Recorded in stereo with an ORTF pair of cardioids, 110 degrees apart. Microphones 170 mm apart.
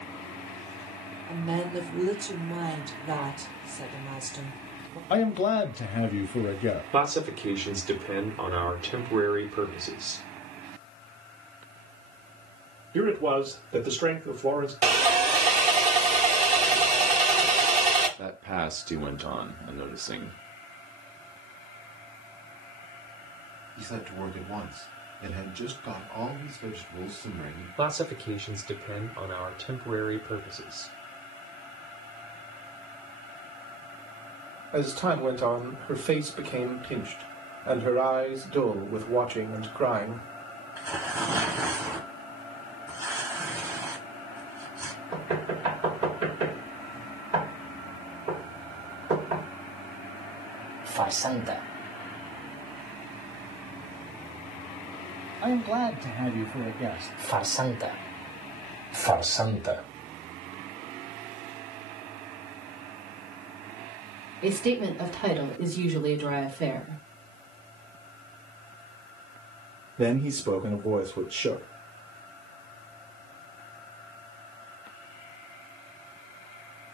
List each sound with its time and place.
1.3 s a woman speaking: 30° right, 1.2 m
5.1 s a man speaking: 50° left, 0.6 m
6.9 s a man speaking: 45° right, 1.6 m
12.9 s a man speaking: 45° right, 1.7 m
14.8 s sawing: 45° right, 1.3 m
18.2 s a man speaking: 50° right, 0.7 m
23.8 s a man speaking: 65° right, 2 m
27.8 s a man speaking: 25° right, 1.1 m
34.7 s a man speaking: 45° right, 1.9 m
40.8 s tearing paper: 15° right, 1.1 m
45.1 s knocking: 45° right, 1.9 m
50.9 s a man speaking: 40° right, 1.8 m
55.4 s a man speaking: 45° right, 2.5 m
57.2 s a man speaking: 25° right, 1.0 m
58.9 s a man speaking: 20° right, 1.2 m
64.4 s a woman speaking: 60° right, 1.8 m
70.0 s a man speaking: 35° right, 1.3 m